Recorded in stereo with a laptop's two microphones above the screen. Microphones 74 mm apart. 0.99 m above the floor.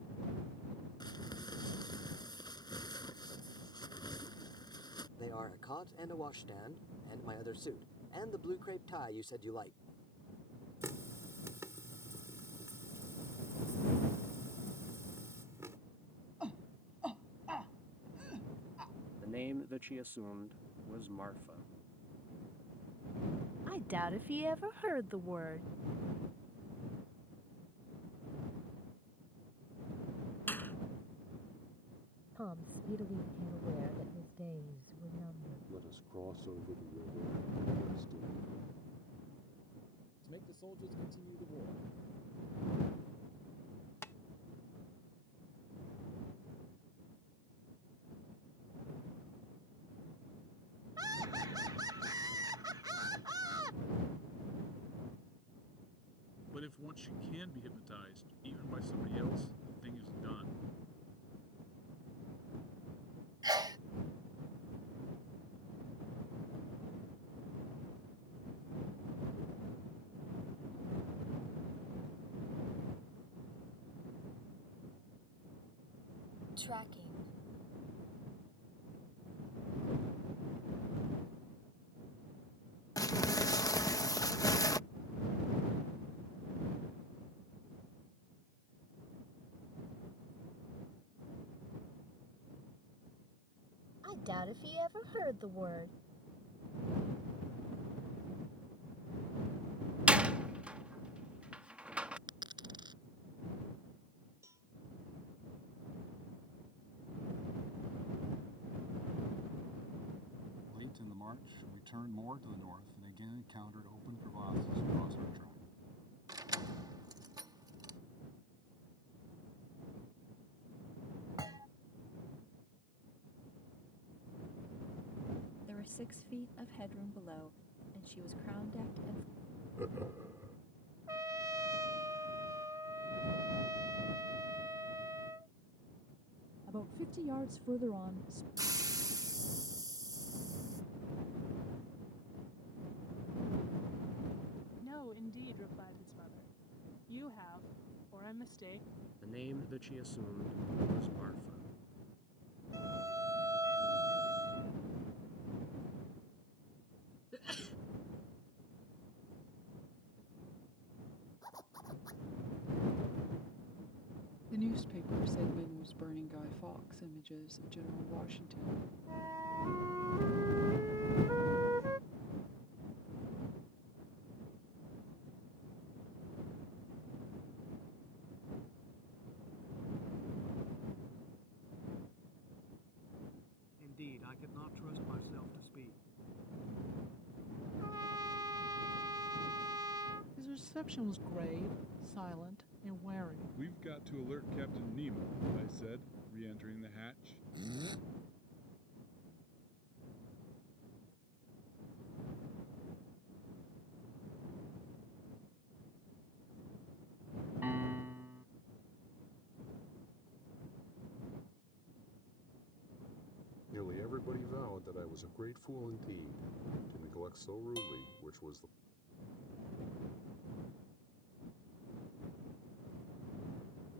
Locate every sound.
1.0 s crumpling: 65° left (ahead or behind)
5.2 s a man speaking: 80° left
10.8 s a running tap: 35° right (ahead or behind)
16.4 s a shout: 15° right (ahead or behind)
19.2 s a man speaking: 25° right (ahead or behind)
23.7 s a woman speaking: 25° right (ahead or behind)
30.5 s a door slam: 25° left (ahead or behind)
32.4 s a woman speaking: 20° right (ahead or behind)
35.7 s a man speaking: 60° right (ahead or behind)
40.2 s a man speaking: 60° left (ahead or behind)
44.0 s tapping: 30° left (ahead or behind)
51.0 s laughter: 55° right (ahead or behind)
56.5 s a man speaking: 5° left (ahead or behind)
63.4 s a sneeze: 55° right (ahead or behind)
76.6 s a woman speaking: 85° right
83.0 s crumpling: 45° left (ahead or behind)
94.0 s a woman speaking: 65° right (ahead or behind)
100.1 s a door slam: 15° right (ahead or behind)
102.3 s a dropped coin: 70° right (ahead or behind)
104.4 s a cowbell: 40° right (ahead or behind)
110.7 s a man speaking: 75° right (ahead or behind)
116.3 s keys jangling: 55° right (ahead or behind)
121.4 s a thud: 55° right (ahead or behind)
125.7 s a woman speaking: 20° left (ahead or behind)
129.8 s laughter: 35° right (ahead or behind)
131.1 s a trumpet: 45° right (ahead or behind)
136.7 s a woman speaking: 65° right (ahead or behind)
138.6 s a hiss: 50° right (ahead or behind)
144.8 s a woman speaking: 55° left (ahead or behind)
149.2 s a man speaking: 5° left (ahead or behind)
152.7 s a violin: 45° right (ahead or behind)
157.3 s a sneeze: 5° left (ahead or behind)
161.4 s a zipper: 50° left (ahead or behind)
164.5 s a woman speaking: 10° left (ahead or behind)
169.1 s a flute: 45° right (ahead or behind)
183.8 s a man speaking: 25° left (ahead or behind)
187.8 s a trumpet: 50° right (ahead or behind)
190.4 s a woman speaking: 10° right (ahead or behind)
193.6 s a man speaking: 10° right (ahead or behind)
197.5 s a zipper: 75° right (ahead or behind)
207.6 s a piano: 25° right (ahead or behind)
213.7 s a man speaking: 65° left (ahead or behind)
217.8 s a guitar: 70° left (ahead or behind)